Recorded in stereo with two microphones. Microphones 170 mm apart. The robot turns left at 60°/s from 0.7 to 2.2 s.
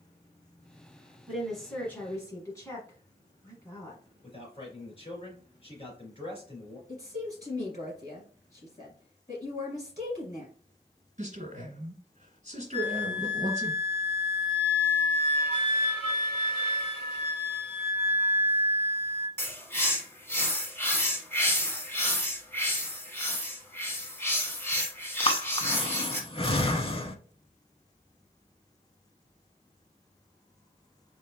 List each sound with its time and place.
1.3 s a woman speaking: 5° right (ahead or behind), 1.6 m; by 4.0 s 15° left (ahead or behind), 1.6 m
4.2 s a man speaking: 35° left (ahead or behind), 3 m
6.9 s a woman speaking: 45° left (ahead or behind), 2.5 m
11.2 s a man speaking: 45° right (ahead or behind), 1.9 m
12.7 s a flute: 30° left (ahead or behind), 2.5 m
19.4 s a bird: 15° left (ahead or behind), 1.3 m
25.2 s breathing: 35° left (ahead or behind), 0.5 m